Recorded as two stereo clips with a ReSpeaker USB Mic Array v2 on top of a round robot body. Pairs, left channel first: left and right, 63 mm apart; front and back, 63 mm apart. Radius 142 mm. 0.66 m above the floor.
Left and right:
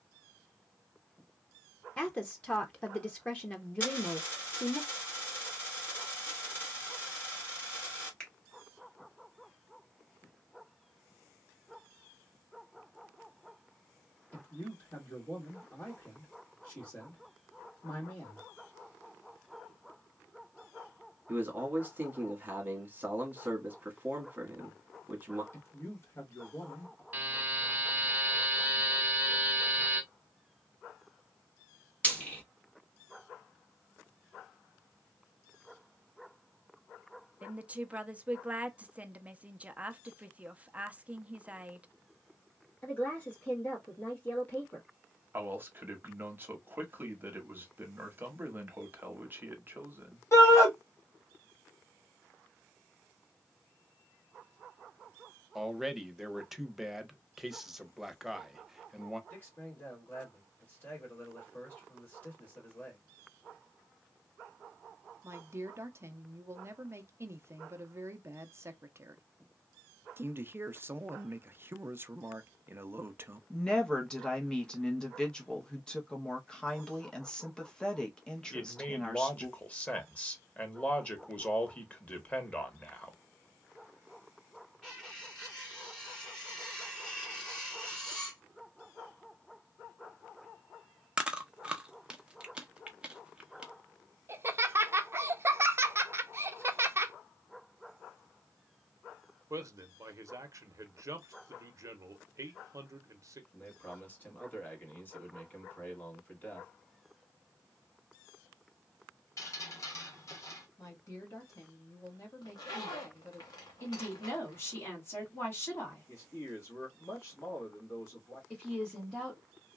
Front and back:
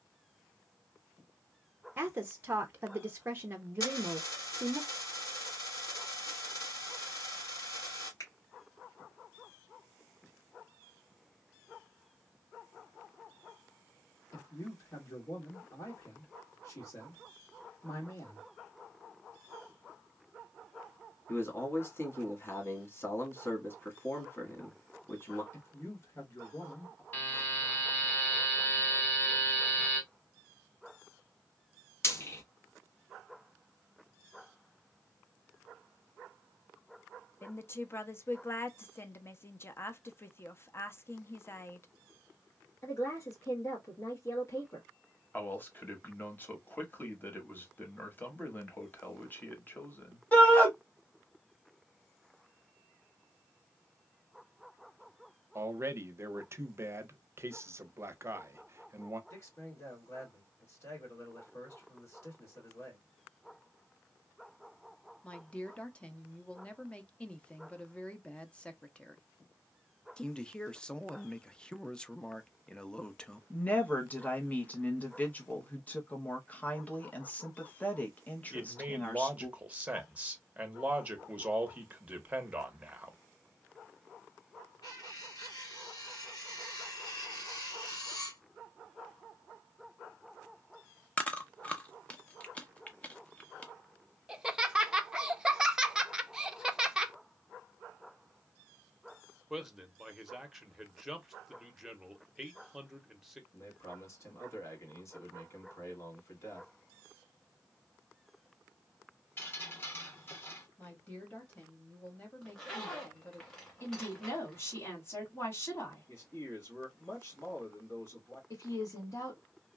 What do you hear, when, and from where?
2.0 s a woman speaking: 145° left, 0.7 m
3.8 s a dropped coin: 30° left, 1.8 m
8.2 s a finger snap: 15° left, 1.5 m
14.3 s a man speaking: 30° left, 1.9 m
21.3 s a man speaking: 35° right, 1.4 m
25.5 s a man speaking: 45° left, 1.6 m
27.1 s a buzzer: 45° right, 1.4 m
32.0 s frying: 25° left, 1.3 m
37.4 s a woman speaking: 30° right, 0.7 m
42.8 s a woman speaking: 30° left, 1.3 m
45.3 s a man speaking: 45° right, 1.2 m
50.3 s a shout: 60° left, 1.6 m
55.5 s a man speaking: 175° right, 0.7 m
59.3 s a man speaking: 30° left, 2 m
65.2 s a woman speaking: 65° right, 0.6 m
70.2 s a man speaking: 70° right, 0.6 m
73.5 s a woman speaking: 25° left, 0.8 m
78.5 s a man speaking: 135° left, 1.1 m
84.8 s cutlery clinking: 10° left, 1.8 m
91.2 s chewing: 35° right, 0.9 m
94.3 s laughter: 105° right, 0.6 m
99.5 s a man speaking: 95° right, 0.8 m
103.5 s a man speaking: 30° left, 1.7 m
109.4 s dripping: 55° left, 1.2 m
110.8 s a woman speaking: 55° left, 1.6 m
112.4 s a zipper: 80° left, 0.5 m
113.8 s a woman speaking: 50° left, 2.0 m
116.1 s a man speaking: 50° left, 1.7 m
118.5 s a woman speaking: 10° left, 1.4 m